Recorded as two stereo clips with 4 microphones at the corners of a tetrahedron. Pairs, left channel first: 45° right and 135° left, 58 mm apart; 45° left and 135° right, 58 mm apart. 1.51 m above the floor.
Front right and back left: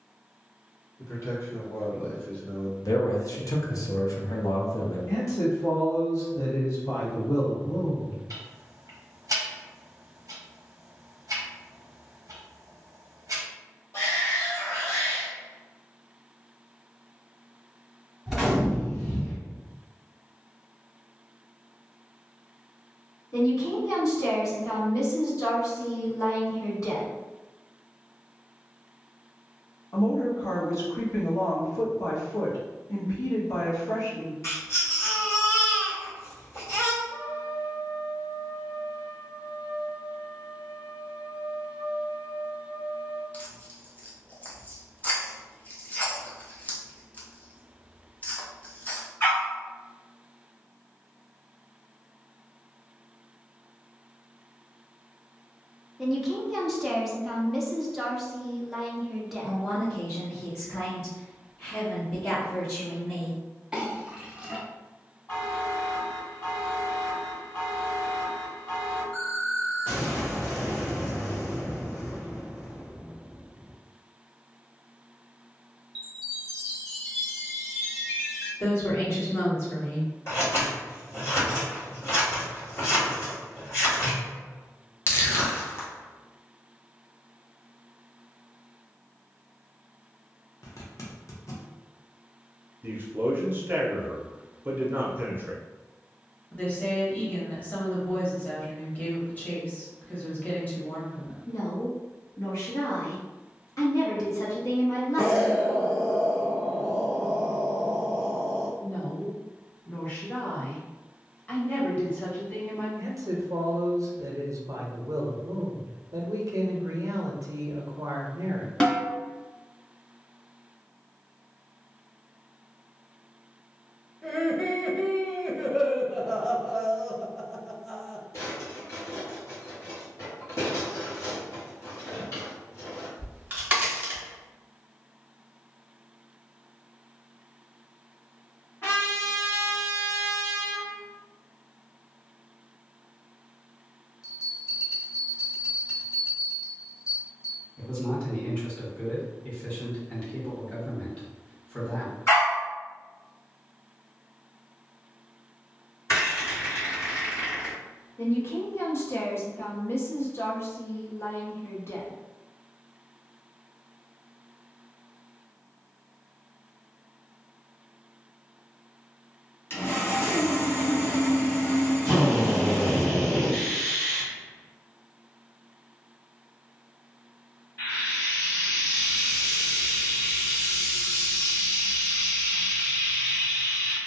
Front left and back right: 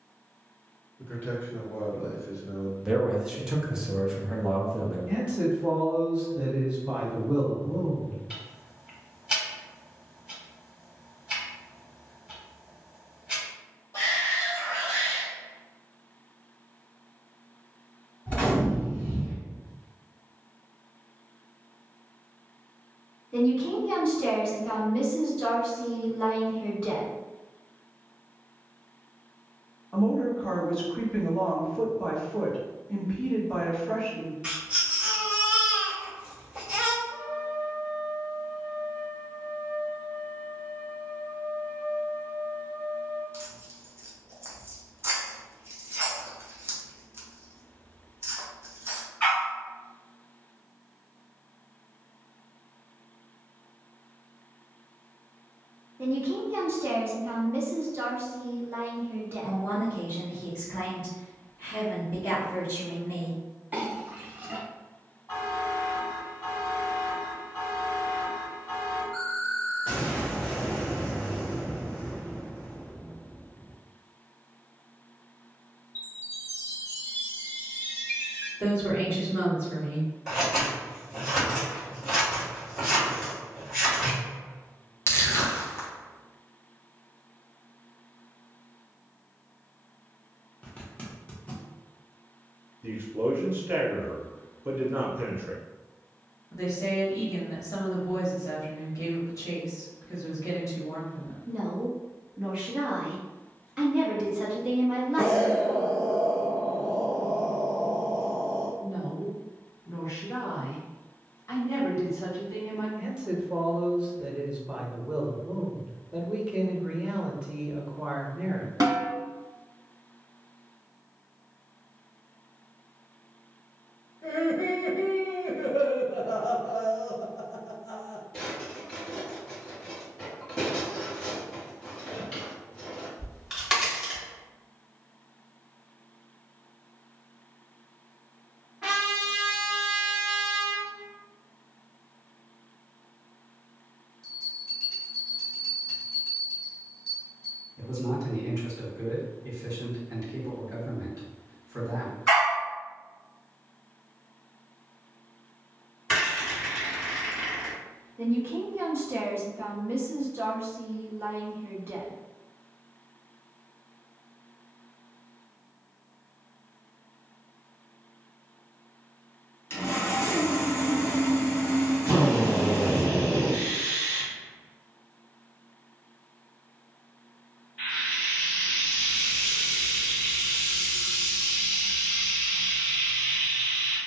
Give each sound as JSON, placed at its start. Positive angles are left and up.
{"t": 1.0, "sound": "a man speaking", "azimuth_deg": -15, "distance_m": 1.1}
{"t": 2.8, "sound": "a man speaking", "azimuth_deg": -55, "distance_m": 0.6}
{"t": 5.1, "sound": "a man speaking", "azimuth_deg": -65, "distance_m": 0.9}
{"t": 8.3, "sound": "ticking", "azimuth_deg": 150, "distance_m": 0.7}
{"t": 13.9, "sound": "a shout", "azimuth_deg": 0, "distance_m": 0.7}
{"t": 18.3, "sound": "a gunshot", "azimuth_deg": 50, "distance_m": 1.4}
{"t": 23.3, "sound": "a woman speaking", "azimuth_deg": -25, "distance_m": 1.3}
{"t": 29.9, "sound": "a woman speaking", "azimuth_deg": -30, "distance_m": 0.8}
{"t": 34.4, "sound": "a baby crying", "azimuth_deg": -65, "distance_m": 0.8}
{"t": 37.0, "sound": "a trumpet", "azimuth_deg": -55, "distance_m": 0.6}
{"t": 43.3, "sound": "tearing paper", "azimuth_deg": -105, "distance_m": 0.6}
{"t": 49.2, "sound": "a dog barking", "azimuth_deg": -15, "distance_m": 1.3}
{"t": 56.0, "sound": "a woman speaking", "azimuth_deg": -135, "distance_m": 0.5}
{"t": 59.4, "sound": "a woman speaking", "azimuth_deg": 5, "distance_m": 1.1}
{"t": 63.7, "sound": "a clink", "azimuth_deg": -160, "distance_m": 0.6}
{"t": 65.3, "sound": "a buzzer", "azimuth_deg": -10, "distance_m": 1.7}
{"t": 69.1, "sound": "an explosion", "azimuth_deg": 0, "distance_m": 1.3}
{"t": 76.0, "sound": "a chime", "azimuth_deg": 45, "distance_m": 1.1}
{"t": 78.6, "sound": "a woman speaking", "azimuth_deg": -5, "distance_m": 1.0}
{"t": 80.3, "sound": "scissors", "azimuth_deg": -50, "distance_m": 1.5}
{"t": 85.1, "sound": "crushing", "azimuth_deg": 0, "distance_m": 0.6}
{"t": 90.6, "sound": "a zipper", "azimuth_deg": -20, "distance_m": 0.6}
{"t": 92.8, "sound": "a man speaking", "azimuth_deg": -175, "distance_m": 0.6}
{"t": 96.5, "sound": "a woman speaking", "azimuth_deg": 20, "distance_m": 1.0}
{"t": 101.5, "sound": "a woman speaking", "azimuth_deg": -60, "distance_m": 0.7}
{"t": 105.2, "sound": "an explosion", "azimuth_deg": -25, "distance_m": 1.4}
{"t": 108.8, "sound": "a woman speaking", "azimuth_deg": 15, "distance_m": 1.1}
{"t": 113.0, "sound": "a man speaking", "azimuth_deg": 150, "distance_m": 0.5}
{"t": 118.8, "sound": "a snare drum", "azimuth_deg": -120, "distance_m": 0.8}
{"t": 124.2, "sound": "laughter", "azimuth_deg": 45, "distance_m": 0.6}
{"t": 128.3, "sound": "a drawer", "azimuth_deg": -30, "distance_m": 1.0}
{"t": 133.2, "sound": "a crack", "azimuth_deg": 160, "distance_m": 1.0}
{"t": 138.8, "sound": "a trumpet", "azimuth_deg": -50, "distance_m": 1.4}
{"t": 144.2, "sound": "a bell", "azimuth_deg": -35, "distance_m": 1.0}
{"t": 147.8, "sound": "a man speaking", "azimuth_deg": -115, "distance_m": 1.2}
{"t": 152.3, "sound": "a dog barking", "azimuth_deg": -35, "distance_m": 1.8}
{"t": 156.1, "sound": "a rattle", "azimuth_deg": -30, "distance_m": 1.8}
{"t": 158.2, "sound": "a woman speaking", "azimuth_deg": -90, "distance_m": 0.6}
{"t": 169.7, "sound": "sawing", "azimuth_deg": 5, "distance_m": 0.6}
{"t": 172.1, "sound": "a drill", "azimuth_deg": -120, "distance_m": 1.2}
{"t": 177.8, "sound": "frying", "azimuth_deg": -20, "distance_m": 1.7}